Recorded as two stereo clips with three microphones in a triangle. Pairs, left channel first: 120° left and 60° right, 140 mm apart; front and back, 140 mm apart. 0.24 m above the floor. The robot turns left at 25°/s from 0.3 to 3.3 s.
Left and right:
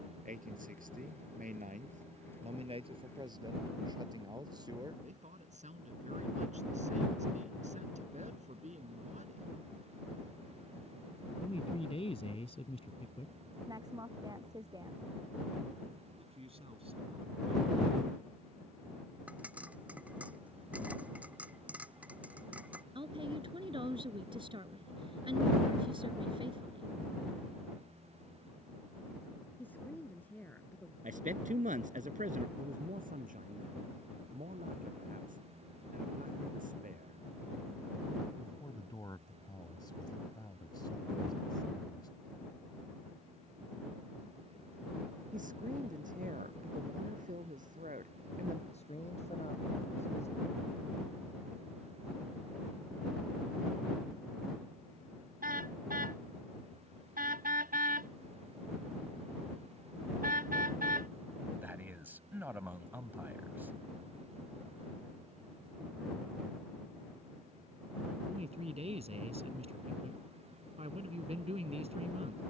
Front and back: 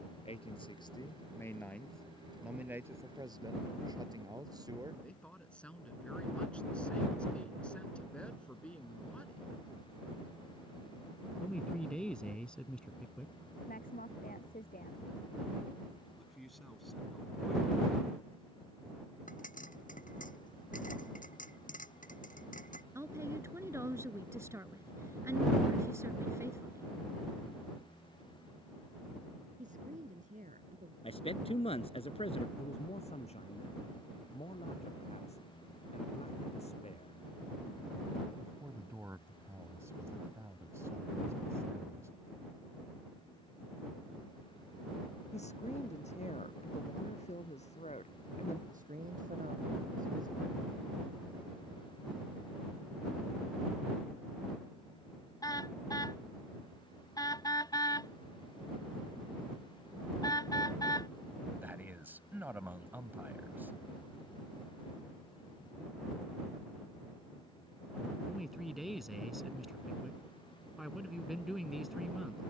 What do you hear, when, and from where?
0.2 s a man speaking: 45° right; by 4.9 s 120° right
5.0 s a woman speaking: 80° right
11.4 s a man speaking: 80° left
13.7 s a woman speaking: straight ahead
16.2 s a man speaking: 90° right
19.3 s a pop: 20° left
22.9 s a woman speaking: 110° right
29.6 s a woman speaking: 165° right
31.0 s a man speaking: 45° right
32.6 s a man speaking: 40° right
38.4 s a man speaking: 130° left
45.3 s a woman speaking: 40° right
48.7 s a man speaking: 160° left
55.4 s a car horn: 65° right
61.6 s a man speaking: 120° right
68.3 s a man speaking: 90° right